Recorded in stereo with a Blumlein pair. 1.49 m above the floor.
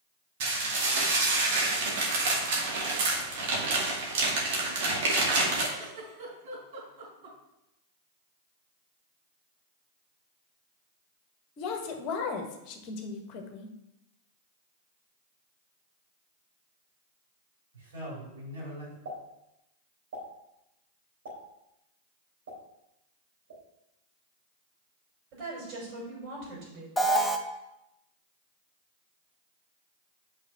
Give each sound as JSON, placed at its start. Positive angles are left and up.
{"t": 0.4, "sound": "dishes clattering", "azimuth_deg": -50, "distance_m": 2.0}
{"t": 5.8, "sound": "a giggle", "azimuth_deg": -50, "distance_m": 4.0}
{"t": 11.6, "sound": "a woman speaking", "azimuth_deg": 40, "distance_m": 1.4}
{"t": 17.7, "sound": "a man speaking", "azimuth_deg": -65, "distance_m": 4.0}
{"t": 19.1, "sound": "a pop", "azimuth_deg": -60, "distance_m": 3.5}
{"t": 25.3, "sound": "a woman speaking", "azimuth_deg": -40, "distance_m": 5.0}
{"t": 27.0, "sound": "an alarm", "azimuth_deg": 10, "distance_m": 0.8}